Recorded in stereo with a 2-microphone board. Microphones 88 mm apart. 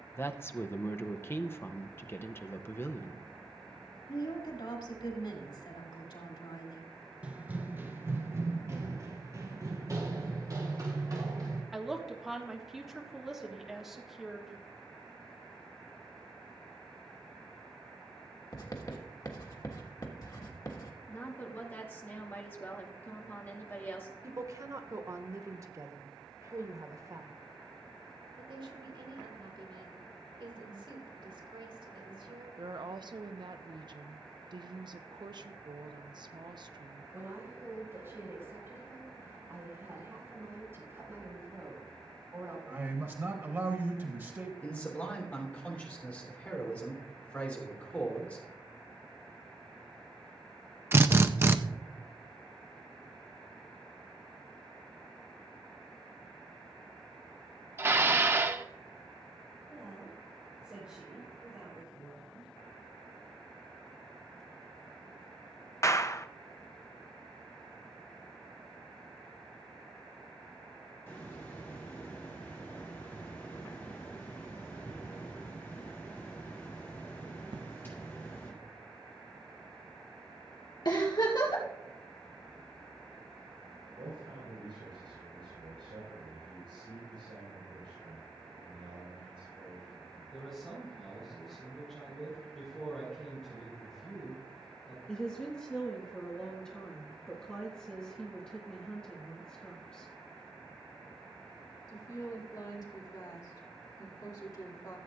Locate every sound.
0.1 s a woman speaking: 25° left (ahead or behind), 0.6 m
4.1 s a woman speaking: 65° left (ahead or behind), 3 m
7.2 s running footsteps: 15° right (ahead or behind), 0.9 m; by 11.6 s 40° right (ahead or behind), 2.5 m
11.7 s a woman speaking: centre (ahead or behind), 1.7 m
18.5 s writing: 45° left (ahead or behind), 1.3 m
21.1 s a woman speaking: 25° left (ahead or behind), 1.8 m
24.2 s a woman speaking: 40° right (ahead or behind), 1.0 m
28.4 s a woman speaking: 80° right, 3 m
32.6 s a woman speaking: 60° right (ahead or behind), 0.7 m
37.1 s a woman speaking: 30° right (ahead or behind), 4.5 m
42.7 s a man speaking: 30° right (ahead or behind), 1.0 m
44.6 s a man speaking: 15° left (ahead or behind), 3 m
50.9 s a drill: 30° right (ahead or behind), 0.6 m
57.8 s dishes clattering: 30° right (ahead or behind), 0.7 m
59.7 s a woman speaking: 10° right (ahead or behind), 3.5 m
65.8 s a clap: 35° left (ahead or behind), 0.5 m
71.1 s a hiss: 25° left (ahead or behind), 4 m
77.5 s an explosion: 65° right (ahead or behind), 0.5 m
80.8 s a giggle: 55° left (ahead or behind), 3 m
84.0 s a man speaking: 85° right, 4 m
90.3 s a man speaking: 5° left (ahead or behind), 4.5 m
95.1 s a woman speaking: 10° left (ahead or behind), 1.4 m
101.9 s a woman speaking: 50° left (ahead or behind), 2 m